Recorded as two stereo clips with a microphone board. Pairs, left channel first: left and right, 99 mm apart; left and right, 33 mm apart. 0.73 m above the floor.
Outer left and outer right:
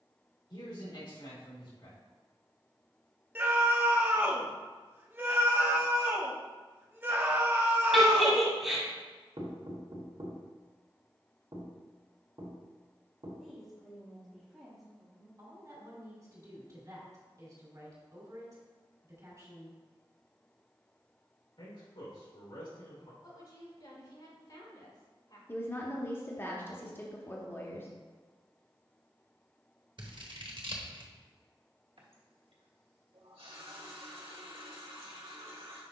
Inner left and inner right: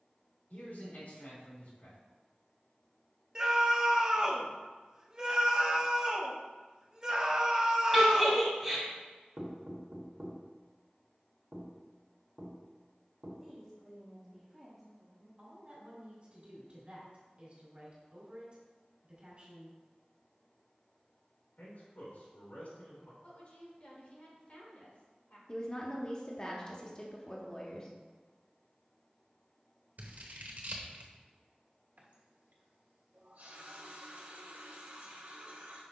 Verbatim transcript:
Here's an extract from his prayer. No! No! No! These claiming to be friends have told him all that one needs to do to that is to write over it the caption, "Thanks, folks, for resting upon..." What would you have done if you hadn't found us? He was not in the least abashed as he stood before the lawyers.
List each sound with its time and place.
0.5 s a man speaking: 60° left (ahead or behind), 2.5 m
3.4 s a scream: 25° right (ahead or behind), 1.1 m
7.9 s a giggle: 5° right (ahead or behind), 1.6 m
9.4 s knocking: 55° right (ahead or behind), 1.5 m
13.4 s a woman speaking: 5° right (ahead or behind), 1.8 m
15.4 s a woman speaking: 35° right (ahead or behind), 2.5 m
21.6 s a man speaking: 60° left (ahead or behind), 3 m
23.2 s a woman speaking: 45° left (ahead or behind), 3 m
25.5 s a woman speaking: 25° left (ahead or behind), 1.0 m
30.0 s scissors: 60° right (ahead or behind), 1.0 m
32.0 s a running tap: 75° right (ahead or behind), 1.5 m